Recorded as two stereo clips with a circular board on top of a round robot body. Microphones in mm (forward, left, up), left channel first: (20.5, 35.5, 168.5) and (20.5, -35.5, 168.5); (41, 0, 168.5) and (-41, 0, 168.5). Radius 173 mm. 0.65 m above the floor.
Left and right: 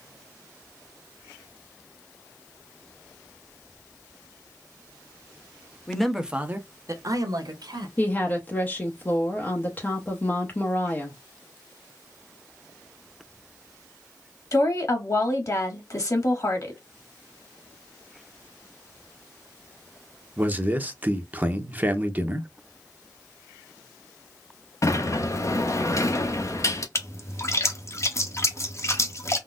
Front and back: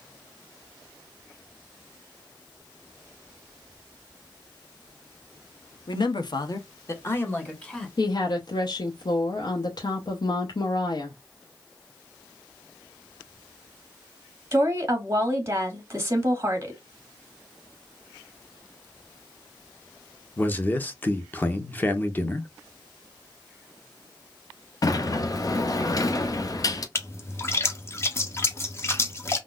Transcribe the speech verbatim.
Remember, Father, that I am like a cat. He had a threshing floor on the top of Mount Moriah. Story of Wali Dad, the Simple-Hearted. Was this the plain family dinner?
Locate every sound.
5.9 s a man speaking: 10° left, 1.0 m; by 7.9 s 75° right, 1.7 m
8.0 s a woman speaking: 25° left, 0.9 m
14.5 s a woman speaking: 125° left, 1.9 m
20.4 s a man speaking: 45° right, 1.0 m
24.8 s a sliding door: 45° left, 0.7 m
26.9 s a splash: 50° left, 1.1 m